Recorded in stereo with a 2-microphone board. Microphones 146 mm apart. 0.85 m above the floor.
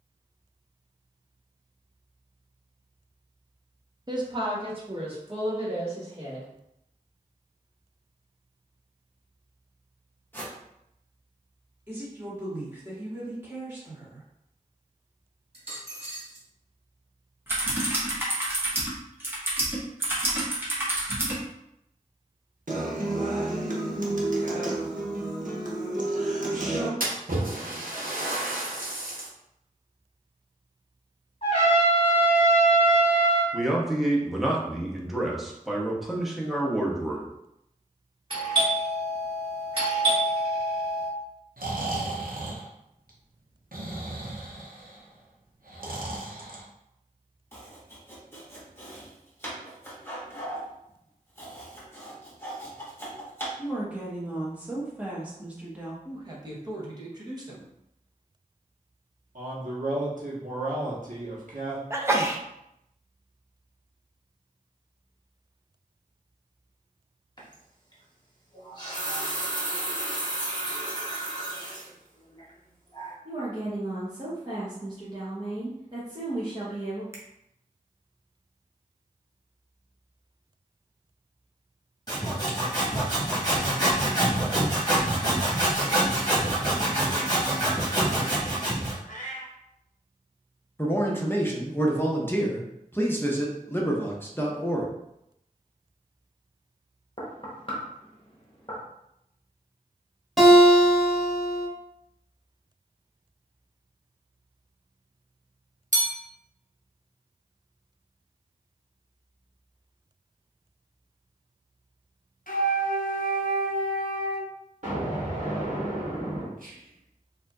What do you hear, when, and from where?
4.1 s a woman speaking: 30° right (ahead or behind), 0.6 m; by 6.5 s 45° right (ahead or behind), 2.0 m
10.3 s a whoosh: 15° left (ahead or behind), 1.1 m
11.9 s a woman speaking: 15° right (ahead or behind), 1.7 m
15.5 s a dropped coin: 45° right (ahead or behind), 2.0 m
17.5 s typing on a keyboard: 15° right (ahead or behind), 0.9 m
22.7 s a guitar: 65° right (ahead or behind), 0.8 m
27.0 s a splash: 70° right (ahead or behind), 1.0 m
31.4 s a trumpet: 45° left (ahead or behind), 1.0 m
33.5 s a man speaking: centre (ahead or behind), 0.8 m
38.3 s a doorbell: 35° right (ahead or behind), 1.5 m
41.6 s snoring: 80° right, 0.7 m
47.5 s chopping: 15° left (ahead or behind), 1.0 m
53.6 s a woman speaking: 10° right (ahead or behind), 1.0 m
56.0 s a man speaking: 30° right (ahead or behind), 0.9 m
59.4 s a man speaking: 65° right (ahead or behind), 1.2 m
61.9 s a sneeze: 20° right (ahead or behind), 0.5 m
67.4 s a running tap: 30° left (ahead or behind), 1.0 m
73.2 s a woman speaking: 30° right (ahead or behind), 0.9 m
77.1 s a finger snap: 20° right (ahead or behind), 0.7 m
82.1 s sawing: 30° left (ahead or behind), 1.3 m
89.0 s a cat meowing: 60° left (ahead or behind), 0.7 m
90.8 s a man speaking: 15° left (ahead or behind), 0.6 m
97.2 s knocking: 35° left (ahead or behind), 0.9 m
100.4 s a guitar: centre (ahead or behind), 1.3 m
105.9 s a bell: 60° right (ahead or behind), 0.7 m
112.5 s a flute: 65° left (ahead or behind), 0.6 m
114.8 s an explosion: 60° right (ahead or behind), 1.5 m
116.6 s whispering: 75° right (ahead or behind), 1.1 m